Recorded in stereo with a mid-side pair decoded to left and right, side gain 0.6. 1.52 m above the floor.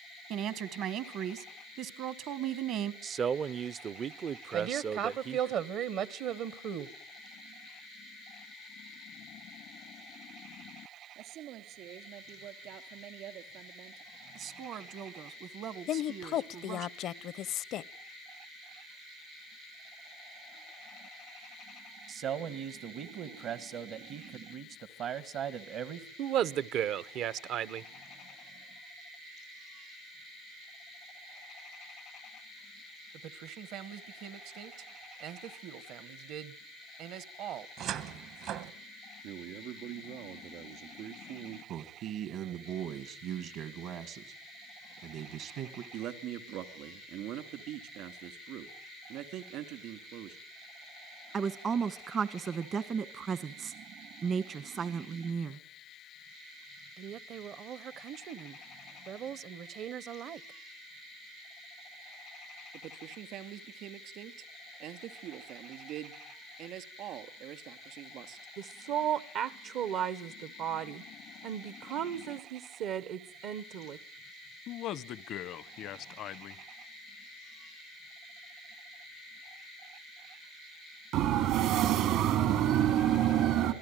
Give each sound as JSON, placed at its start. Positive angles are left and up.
{"t": 0.3, "sound": "a woman speaking", "azimuth_deg": -60, "distance_m": 1.5}
{"t": 3.0, "sound": "a man speaking", "azimuth_deg": -40, "distance_m": 0.6}
{"t": 4.5, "sound": "a woman speaking", "azimuth_deg": -60, "distance_m": 1.2}
{"t": 11.2, "sound": "a woman speaking", "azimuth_deg": -65, "distance_m": 2.5}
{"t": 14.3, "sound": "a woman speaking", "azimuth_deg": -55, "distance_m": 1.3}
{"t": 15.9, "sound": "a woman speaking", "azimuth_deg": 55, "distance_m": 0.7}
{"t": 22.1, "sound": "a man speaking", "azimuth_deg": -65, "distance_m": 1.4}
{"t": 26.2, "sound": "a man speaking", "azimuth_deg": -60, "distance_m": 0.8}
{"t": 33.1, "sound": "a man speaking", "azimuth_deg": -65, "distance_m": 1.4}
{"t": 37.8, "sound": "a cupboard door", "azimuth_deg": -65, "distance_m": 1.6}
{"t": 39.2, "sound": "a man speaking", "azimuth_deg": -65, "distance_m": 2.5}
{"t": 41.7, "sound": "a man speaking", "azimuth_deg": -65, "distance_m": 1.8}
{"t": 45.9, "sound": "a man speaking", "azimuth_deg": -70, "distance_m": 2.5}
{"t": 51.3, "sound": "a woman speaking", "azimuth_deg": -40, "distance_m": 1.0}
{"t": 57.0, "sound": "a woman speaking", "azimuth_deg": -50, "distance_m": 0.9}
{"t": 62.7, "sound": "a man speaking", "azimuth_deg": -65, "distance_m": 2.5}
{"t": 68.6, "sound": "a woman speaking", "azimuth_deg": -65, "distance_m": 1.0}
{"t": 74.7, "sound": "a man speaking", "azimuth_deg": 55, "distance_m": 0.8}
{"t": 81.1, "sound": "a siren", "azimuth_deg": -70, "distance_m": 2.0}